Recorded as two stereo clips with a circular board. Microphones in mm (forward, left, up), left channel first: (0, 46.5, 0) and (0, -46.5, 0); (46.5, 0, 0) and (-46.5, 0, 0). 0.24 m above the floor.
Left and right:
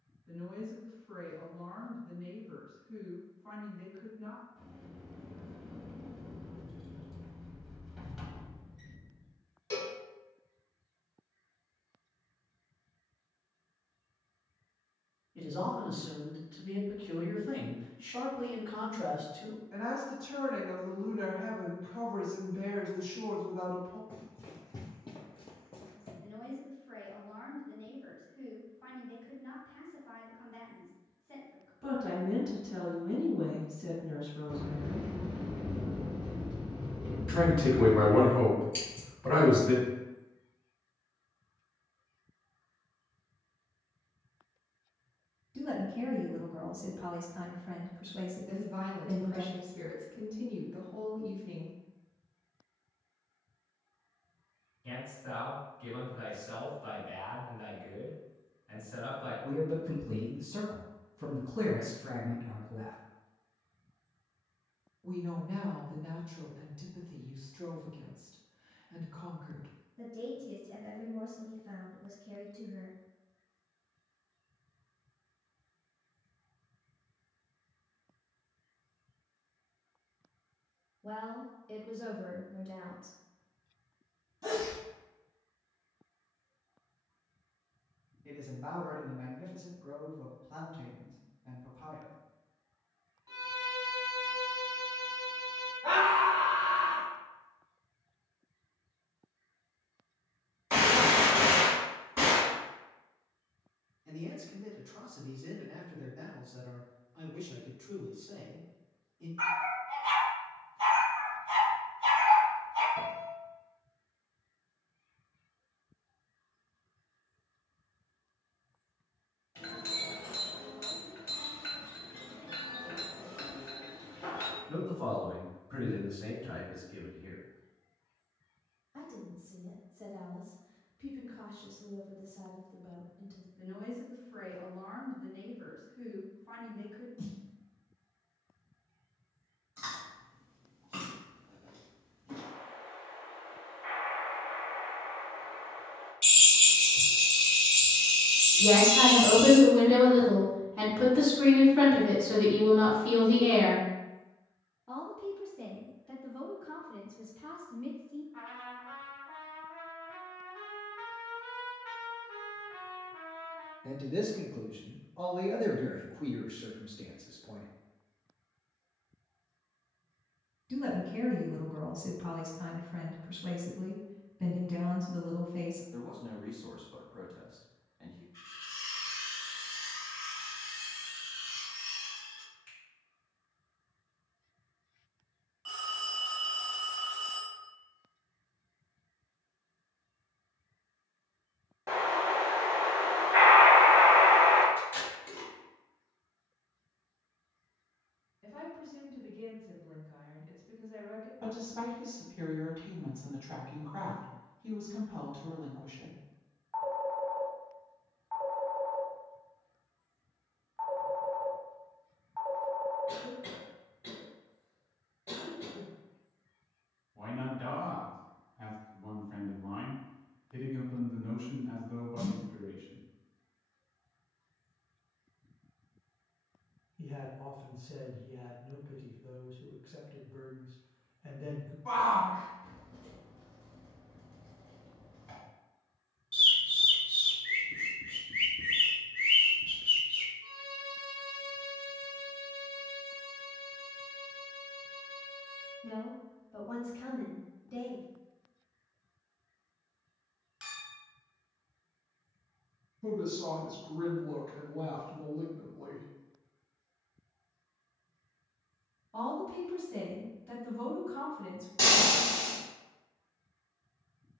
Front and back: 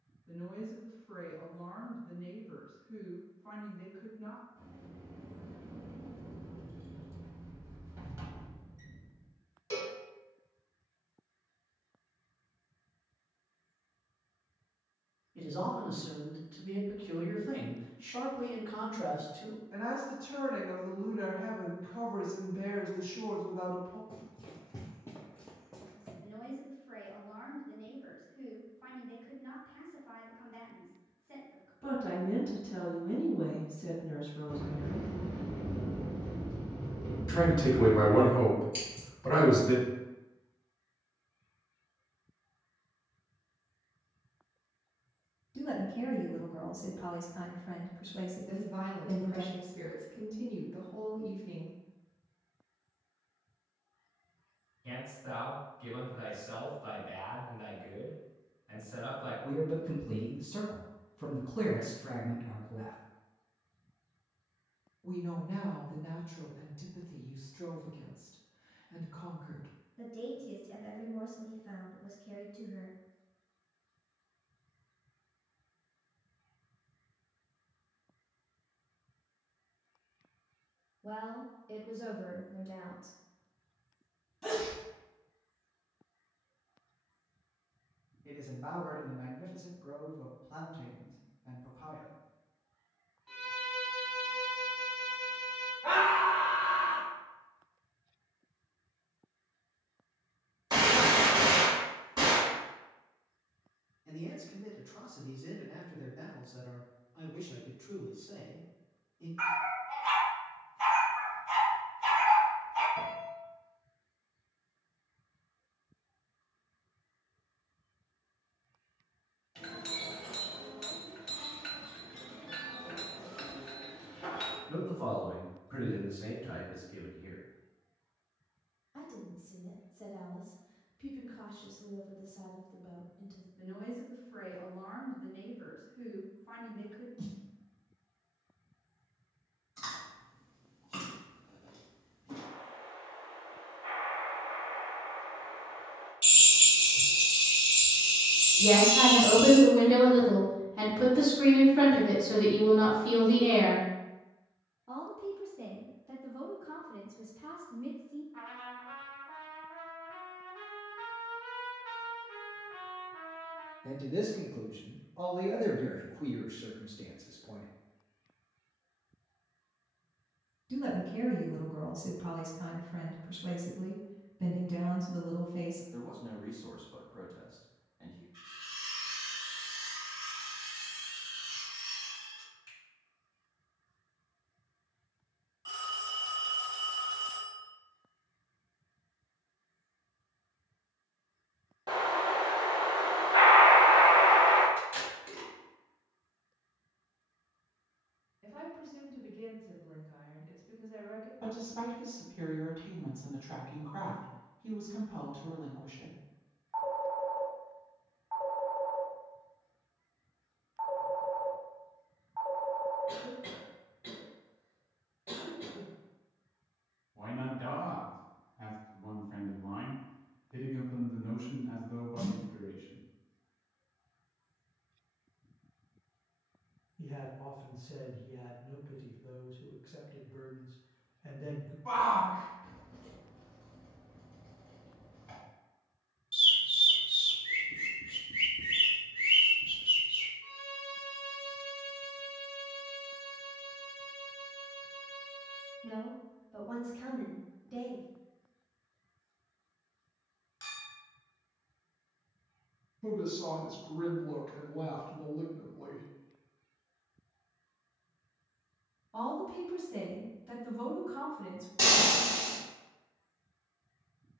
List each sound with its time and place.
0.3 s a woman speaking: 5° right, 1.6 m
4.6 s a sliding door: 175° right, 0.5 m
9.7 s a cowbell: 45° left, 0.9 m
15.3 s a man speaking: 140° right, 1.7 m
19.7 s a woman speaking: 175° right, 1.5 m
24.1 s running footsteps: 15° left, 0.7 m; by 26.1 s 100° left, 0.8 m
26.2 s a woman speaking: 130° left, 1.4 m
31.8 s a woman speaking: 15° right, 1.5 m
34.5 s a sliding door: 35° right, 1.1 m
37.3 s a man speaking: 10° left, 1.3 m
38.7 s scissors: 135° left, 1.2 m
45.5 s a woman speaking: 30° right, 1.2 m
48.5 s a woman speaking: 155° right, 1.2 m
54.8 s a man speaking: 145° left, 1.9 m
59.4 s a man speaking: 90° right, 1.7 m
65.0 s a woman speaking: 25° right, 1.0 m
70.0 s a woman speaking: 85° right, 1.7 m
81.0 s a woman speaking: 160° left, 1.3 m
84.4 s a sneeze: 85° right, 1.5 m
88.2 s a man speaking: 160° right, 1.8 m
93.3 s a violin: 85° right, 0.6 m
95.8 s a scream: 120° right, 1.3 m
100.7 s a gunshot: 150° right, 1.1 m
104.0 s a man speaking: 155° right, 1.8 m
109.4 s a dog barking: 100° right, 0.9 m
113.0 s a piano: 45° left, 0.8 m
119.5 s a clink: 80° left, 0.8 m
124.7 s a man speaking: 135° right, 1.4 m
128.9 s a woman speaking: 70° right, 1.2 m
133.6 s a woman speaking: 130° right, 1.7 m
137.2 s a snare drum: 150° left, 0.8 m
139.8 s chewing: 80° right, 1.3 m
142.3 s an explosion: 175° right, 1.0 m
146.2 s a drill: 10° left, 0.7 m
148.6 s a woman speaking: 165° left, 1.8 m
154.9 s a woman speaking: 160° left, 1.1 m
158.3 s a trumpet: 160° right, 1.6 m
163.8 s a man speaking: 165° left, 1.2 m
170.7 s a woman speaking: 170° right, 1.9 m
175.9 s a man speaking: 170° right, 1.1 m
178.3 s cutlery clinking: 140° left, 1.2 m
182.7 s a finger snap: 160° left, 1.7 m
185.7 s a phone ringing: 170° right, 1.1 m
191.9 s an explosion: 150° right, 0.7 m
194.8 s tape being pulled: 135° left, 0.8 m
198.4 s a woman speaking: 135° left, 1.5 m
201.4 s a woman speaking: 135° right, 1.4 m
206.7 s a phone ringing: 170° right, 0.7 m
213.1 s a cough: 130° right, 1.2 m
217.2 s a man speaking: 170° right, 1.8 m
222.2 s a snare drum: 95° right, 1.7 m
227.0 s a man speaking: 35° left, 1.2 m
231.8 s a shout: 55° left, 1.6 m
236.3 s a bird: 15° left, 0.6 m
240.4 s a violin: 60° right, 0.6 m
245.8 s a woman speaking: 95° left, 1.3 m
250.6 s a clink: 15° right, 0.7 m
253.0 s a woman speaking: 80° right, 1.7 m
259.1 s a woman speaking: 130° left, 1.6 m
261.8 s frying: 135° left, 1.1 m